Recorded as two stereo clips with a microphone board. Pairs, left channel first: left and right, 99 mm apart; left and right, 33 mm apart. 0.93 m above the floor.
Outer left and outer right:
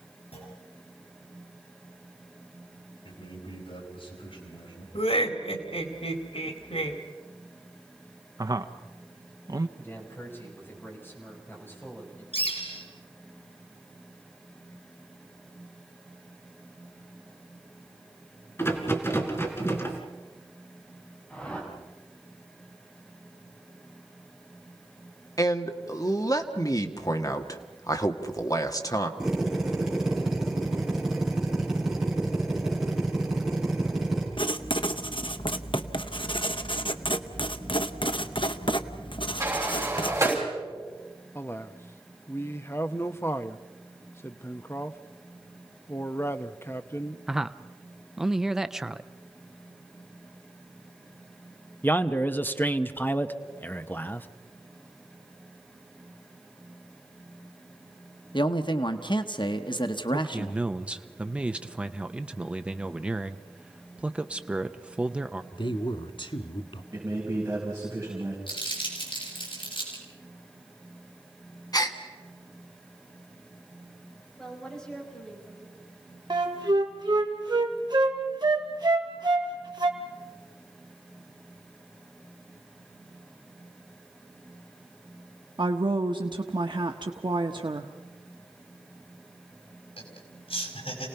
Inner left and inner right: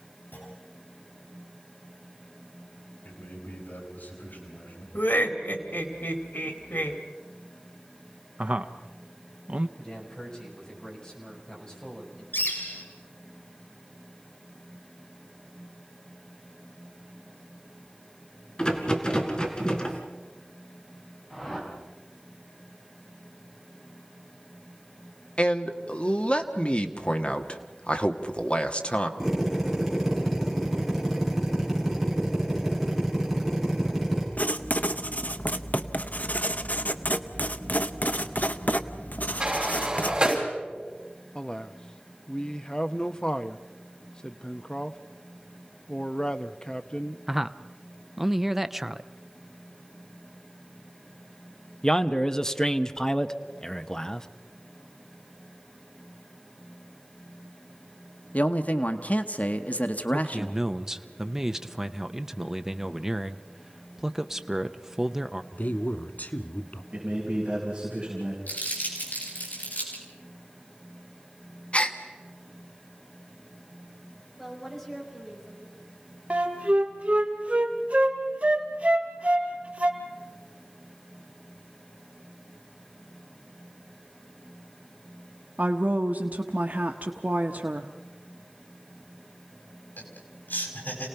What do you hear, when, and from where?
0.3 s a clunk: 80° left, 7 m
3.0 s a man speaking: 70° left (ahead or behind), 4.5 m
5.0 s laughter: 75° left (ahead or behind), 2 m
8.4 s a man speaking: 40° right (ahead or behind), 1.0 m
9.8 s a man speaking: 20° left (ahead or behind), 5.5 m
12.3 s a bird: 80° left, 4 m
18.6 s a rattle: 25° left (ahead or behind), 2.5 m
21.3 s a whoosh: 10° left (ahead or behind), 5 m
25.4 s a man speaking: 40° left (ahead or behind), 1.5 m
29.2 s a drill: 5° right (ahead or behind), 7.5 m
34.4 s writing: 60° left (ahead or behind), 0.8 m
39.4 s a sliding door: 30° right (ahead or behind), 6 m
41.4 s a man speaking: 25° left (ahead or behind), 0.9 m
47.3 s a man speaking: 5° right (ahead or behind), 0.5 m
51.8 s a man speaking: 20° left (ahead or behind), 0.8 m
58.3 s a man speaking: 55° left (ahead or behind), 1.0 m
60.1 s a man speaking: 10° right (ahead or behind), 0.9 m
65.5 s a man speaking: 60° left (ahead or behind), 1.7 m
66.9 s a man speaking: 25° right (ahead or behind), 5.5 m
68.5 s crumpling: 60° left (ahead or behind), 7.5 m
71.7 s a gasp: 40° left (ahead or behind), 1.3 m
74.4 s a woman speaking: 5° left (ahead or behind), 6 m
76.3 s a flute: 50° right (ahead or behind), 2.0 m
85.6 s a woman speaking: 55° right (ahead or behind), 1.0 m
90.0 s laughter: 75° left (ahead or behind), 5 m